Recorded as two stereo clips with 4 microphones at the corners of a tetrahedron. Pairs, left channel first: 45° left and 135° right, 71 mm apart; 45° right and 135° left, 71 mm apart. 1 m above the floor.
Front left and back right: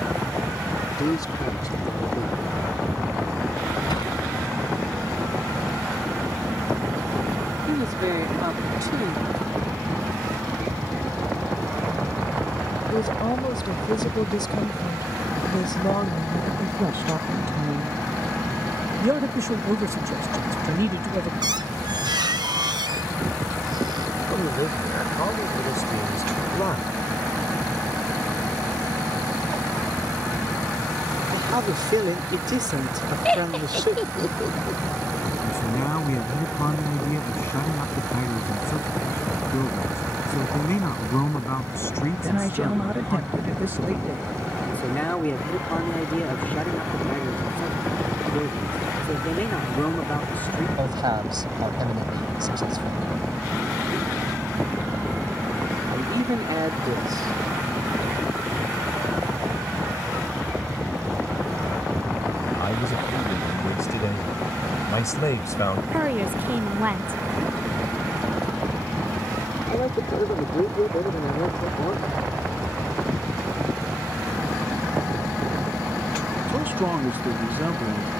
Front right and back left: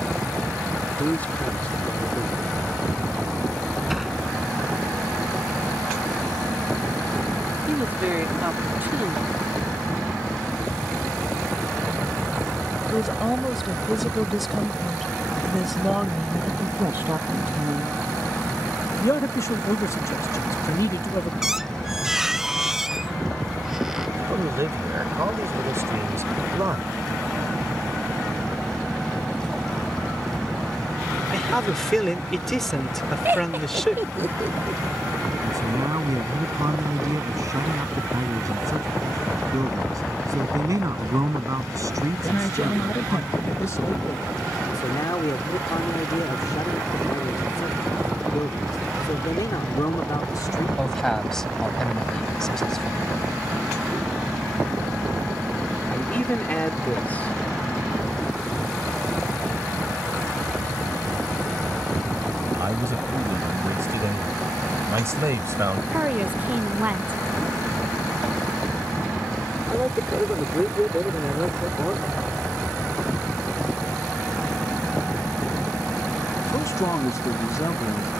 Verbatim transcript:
These cats are He was very opportune. It was almost a physical discomfort, this longing that had been brushed off the time. The artificial oversuggestions that needed to ever... People who live here call these little streams blood. I have a feeling it isn't a friendly ship. So now we have hit upon the idea of shutting up the tigers in such buildings, so that they may not roam about the streets and steal our party. So now we have hit upon the idea of shutting up the tigers in such buildings, so that they may not roam about the streets. Both halves are eminently successful. I even add this. I was a coolie and wasted energy. My slaves found couriers came and went. I like the colors on the great deal better than I like that one. So strong is the resemblance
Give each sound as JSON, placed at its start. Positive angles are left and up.
{"t": 0.9, "sound": "a man speaking", "azimuth_deg": 20}
{"t": 3.9, "sound": "a sliding door", "azimuth_deg": 45}
{"t": 7.7, "sound": "a woman speaking", "azimuth_deg": -165}
{"t": 12.9, "sound": "a woman speaking", "azimuth_deg": 45}
{"t": 16.6, "sound": "a woman speaking", "azimuth_deg": -175}
{"t": 19.0, "sound": "a man speaking", "azimuth_deg": -90}
{"t": 21.4, "sound": "a squeak", "azimuth_deg": -140}
{"t": 24.2, "sound": "a man speaking", "azimuth_deg": 90}
{"t": 31.3, "sound": "a man speaking", "azimuth_deg": -130}
{"t": 33.2, "sound": "laughter", "azimuth_deg": 115}
{"t": 35.4, "sound": "a man speaking", "azimuth_deg": 100}
{"t": 42.2, "sound": "a man speaking", "azimuth_deg": -80}
{"t": 44.6, "sound": "a man speaking", "azimuth_deg": -20}
{"t": 50.8, "sound": "a man speaking", "azimuth_deg": -130}
{"t": 55.9, "sound": "a man speaking", "azimuth_deg": -110}
{"t": 62.5, "sound": "a man speaking", "azimuth_deg": 90}
{"t": 65.9, "sound": "a woman speaking", "azimuth_deg": 180}
{"t": 69.7, "sound": "a man speaking", "azimuth_deg": 60}
{"t": 76.5, "sound": "a man speaking", "azimuth_deg": -75}